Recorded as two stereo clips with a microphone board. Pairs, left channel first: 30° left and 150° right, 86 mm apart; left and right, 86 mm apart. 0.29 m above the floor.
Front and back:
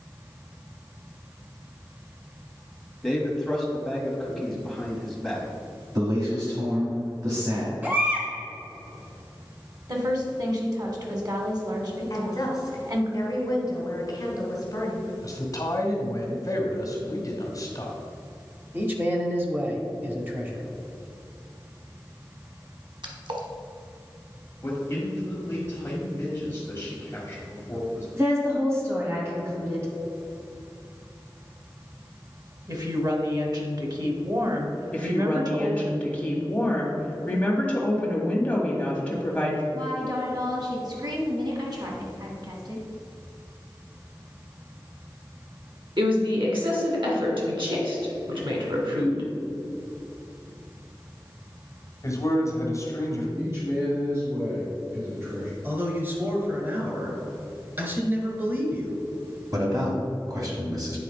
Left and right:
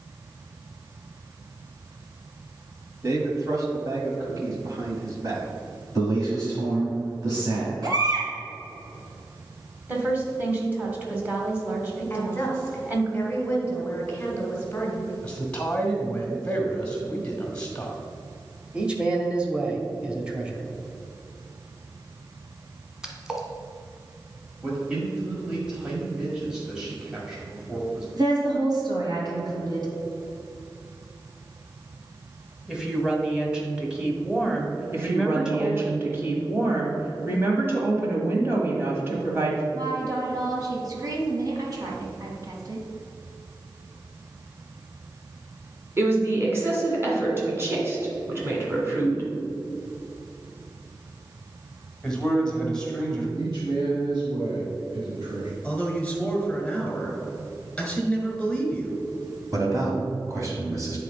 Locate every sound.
3.0 s a man speaking: 55° right, 1.7 m
6.0 s a man speaking: 125° right, 1.6 m
7.8 s a baby crying: 85° right, 1.5 m
9.9 s a woman speaking: 155° right, 1.5 m
12.1 s a woman speaking: 30° left, 2.0 m
15.2 s a man speaking: 20° left, 1.7 m
18.7 s a man speaking: 140° right, 1.0 m
23.0 s a splash: 170° right, 1.1 m
24.6 s a man speaking: 15° right, 1.8 m
28.2 s a woman speaking: 95° right, 1.8 m
32.7 s a woman speaking: 165° right, 1.4 m
34.9 s a woman speaking: 40° right, 1.7 m
39.7 s a woman speaking: 120° right, 1.8 m
46.0 s a woman speaking: 150° right, 2 m
52.0 s a man speaking: 15° left, 1.6 m
53.4 s a man speaking: 100° right, 2 m
55.6 s a man speaking: 165° left, 1.7 m
59.5 s a man speaking: 125° right, 2 m